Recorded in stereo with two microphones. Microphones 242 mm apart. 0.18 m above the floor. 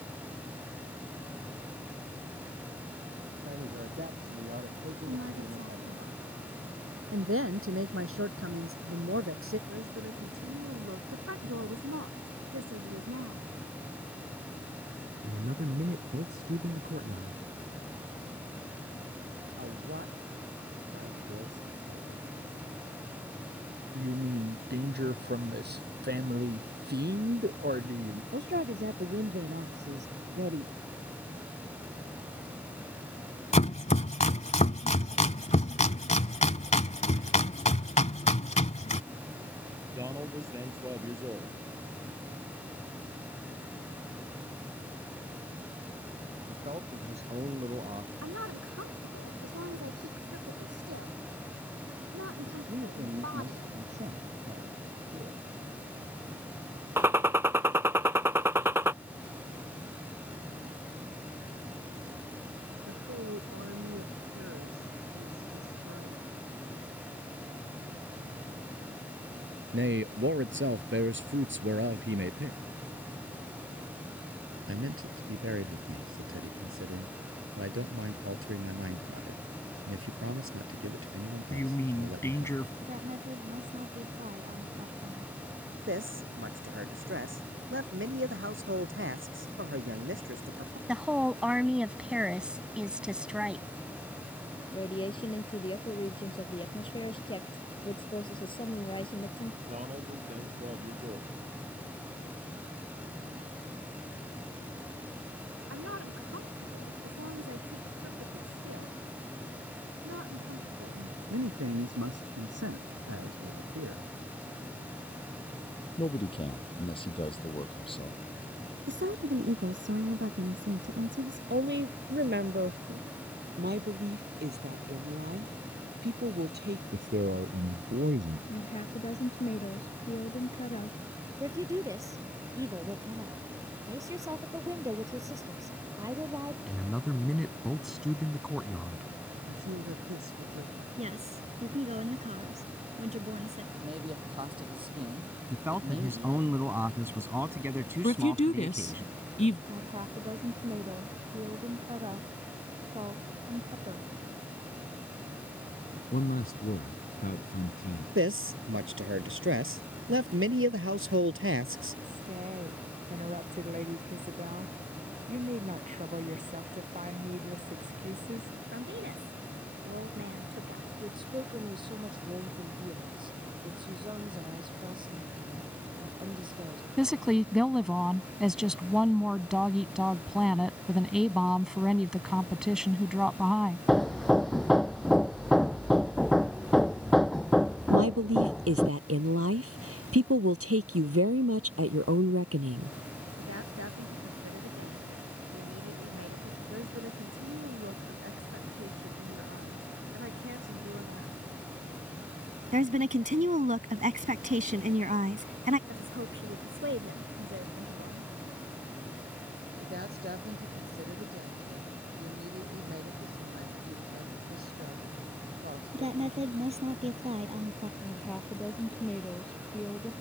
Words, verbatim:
And then, to make my shortcomings even more vexatious, but I continually looked, the front door was locked, just as it was now. In another minute, both stood in the courtyard. A what? You mean danger from this family fiend, or do you... Lestrade is at the window and offices, ready. Donald was then twelve years old. He felt in his own little office. I'm not a cop, as long as I keep perfectly still. Not in anything must consent. Nay, war itself bears fruits whereof he may pick. I meant it to be buried with me, said Teddy, considering, but I don't mind altering my mind about it. And if you promise not to give it to anyone else... You mean danger? That method must not be applied on the platform. This, much to her distress, left many of the household tasks for her young mistress to perform. The whole army of Paris is to strike. Radiation into the upper regions of the atmosphere is checked, which exposes a sudden rise in the temperature. Donald was then twelve years old. I'm not a cop, as long as I keep perfectly still. Not in Many things must consent, that is what clear. Nobody can, unless he does the work himself. The sound of an eagle soaring above him seemed to answer his... Only remember, my belief is that overall, people will take... If there are any boys in... And half a dozen tomatoes, peeled and cut up. If you do this, evil will come out. Place yourself at the window with your sisters. I will ride... In another minute, both stood in the courtyard. Feel the kiss with her. Yes, we can go in the cars. Winterbourne said. Maybe at the cost of his skin. He felt Maybe. that his own little office was altogether too but small if you do for the this, occasion. Eve... And half a dozen tomatoes, peeled and cut up. Salt and pepper. One last word, about Fontaine. This, much to her distress, left many of the household tasks. Stay, interrupted Lady Isabel. You need not trouble yourself to find needless excuses. From Venus, the old man took it. It spoken with so much warmth and vehemence, that Suzanne's eyes fastened on undisguised. Physically, they'll live on as just one more dog-eat-dog planet with an A-bomb for any of the competition who drop behind. My belief is that in life, people will take you very much at your own reckoning. There's been a continual look of expectation in your eyes, and I just hope she would persuade him, observed Winterbourne. Without stopping to consider the danger, he immediately made up his mind to attempt this stroke. That method must not be applied on the platform. Half a dozen tomatoes, peeled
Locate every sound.
3.4 s a man speaking: 40° right (ahead or behind)
5.1 s a woman speaking: 65° right (ahead or behind)
7.1 s a woman speaking: 60° right (ahead or behind)
9.7 s a woman speaking: 60° right (ahead or behind)
11.1 s a woman speaking: 85° right
15.2 s a man speaking: 45° right (ahead or behind)
19.6 s a man speaking: 50° right (ahead or behind)
23.9 s a man speaking: 45° right (ahead or behind)
28.3 s a man speaking: 45° right (ahead or behind)
33.5 s chopping: 30° left (ahead or behind)
40.0 s a man speaking: 10° right (ahead or behind)
46.5 s a man speaking: 25° right (ahead or behind)
48.2 s a woman speaking: 75° right (ahead or behind)
52.7 s a man speaking: 30° right (ahead or behind)
57.0 s a gunshot: 10° right (ahead or behind)
62.9 s a woman speaking: 65° right (ahead or behind)
69.7 s a man speaking: 50° right (ahead or behind)
74.7 s a man speaking: 65° right (ahead or behind)
81.5 s a man speaking: 10° left (ahead or behind)
82.8 s a woman speaking: 30° right (ahead or behind)
85.9 s a man speaking: 55° right (ahead or behind)
90.9 s a woman speaking: 5° right (ahead or behind)
94.7 s a woman speaking: 20° left (ahead or behind)
99.7 s a man speaking: 30° right (ahead or behind)
105.7 s a woman speaking: 70° right (ahead or behind)
111.3 s a man speaking: 85° right
116.0 s a man speaking: 20° left (ahead or behind)
118.9 s a woman speaking: 50° right (ahead or behind)
121.5 s a woman speaking: 45° right (ahead or behind)
123.6 s a woman speaking: 45° right (ahead or behind)
126.9 s a man speaking: 50° right (ahead or behind)
128.5 s a woman speaking: 30° left (ahead or behind)
131.4 s a woman speaking: 15° right (ahead or behind)
136.7 s a man speaking: centre (ahead or behind)
139.5 s a woman speaking: 65° right (ahead or behind)
141.0 s a woman speaking: 30° right (ahead or behind)
143.7 s a man speaking: 20° right (ahead or behind)
145.5 s a man speaking: 10° right (ahead or behind)
148.0 s a woman speaking: 30° left (ahead or behind)
149.7 s a woman speaking: 25° right (ahead or behind)
156.1 s a man speaking: 40° left (ahead or behind)
158.2 s a man speaking: 60° right (ahead or behind)
162.0 s a woman speaking: 30° right (ahead or behind)
168.7 s a woman speaking: 50° right (ahead or behind)
171.0 s a woman speaking: 20° right (ahead or behind)
177.0 s a woman speaking: 5° right (ahead or behind)
183.9 s hammering: centre (ahead or behind)
187.9 s a woman speaking: 70° right (ahead or behind)
193.4 s a woman speaking: 85° right
196.7 s a woman speaking: 50° right (ahead or behind)
202.7 s a woman speaking: 35° right (ahead or behind)
205.9 s a woman speaking: 50° right (ahead or behind)
209.8 s a woman speaking: 40° right (ahead or behind)
215.9 s a woman speaking: 25° right (ahead or behind)
218.0 s a woman speaking: 5° left (ahead or behind)